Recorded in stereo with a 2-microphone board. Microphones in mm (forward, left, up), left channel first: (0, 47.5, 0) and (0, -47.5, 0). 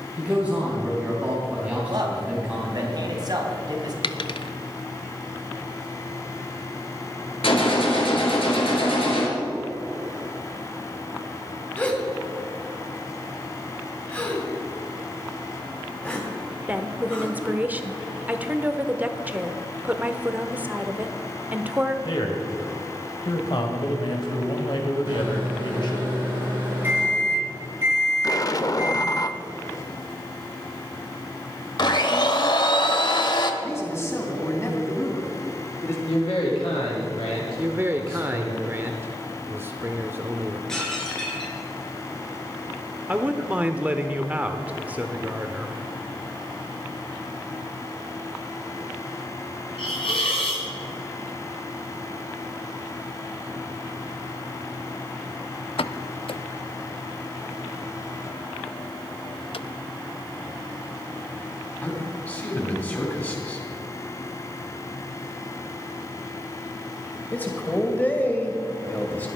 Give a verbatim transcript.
He goes on to reveal both what the unplugged and combat game itself did this. Then, with an inspiration, I turned over the deck chair, put my foot on the side of it, and tore... Here. Hereupon, the little man threw one leg over the other and gave a shake. You're very kind, Grant. You're very kind, Grant. Was Springer's only word. I wouldn't mind letting you out, said the gardener. I've seen them in circuses. It's a cold day, the eldest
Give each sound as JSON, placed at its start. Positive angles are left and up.
{"t": 0.2, "sound": "a man speaking", "side_deg": -15, "distance_m": 3.5}
{"t": 1.9, "sound": "a man speaking", "side_deg": -50, "distance_m": 3.0}
{"t": 4.0, "sound": "a dropped coin", "side_deg": 70, "distance_m": 0.7}
{"t": 7.4, "sound": "a gunshot", "side_deg": 80, "distance_m": 3.5}
{"t": 11.8, "sound": "a gasp", "side_deg": 20, "distance_m": 3.0}
{"t": 16.7, "sound": "a woman speaking", "side_deg": -20, "distance_m": 0.9}
{"t": 22.1, "sound": "a man speaking", "side_deg": 60, "distance_m": 2.0}
{"t": 25.1, "sound": "a microwave", "side_deg": -25, "distance_m": 6.0}
{"t": 28.2, "sound": "an explosion", "side_deg": 40, "distance_m": 0.6}
{"t": 31.8, "sound": "a blender", "side_deg": 55, "distance_m": 1.3}
{"t": 33.6, "sound": "a man speaking", "side_deg": 30, "distance_m": 3.0}
{"t": 36.1, "sound": "a man speaking", "side_deg": 75, "distance_m": 7.0}
{"t": 37.6, "sound": "a man speaking", "side_deg": -25, "distance_m": 0.9}
{"t": 40.7, "sound": "dishes clattering", "side_deg": 5, "distance_m": 4.5}
{"t": 43.1, "sound": "a man speaking", "side_deg": -20, "distance_m": 0.8}
{"t": 49.8, "sound": "a hiss", "side_deg": 80, "distance_m": 3.0}
{"t": 55.8, "sound": "a pop", "side_deg": 90, "distance_m": 0.5}
{"t": 61.8, "sound": "a man speaking", "side_deg": 20, "distance_m": 2.5}
{"t": 67.3, "sound": "a man speaking", "side_deg": 20, "distance_m": 2.5}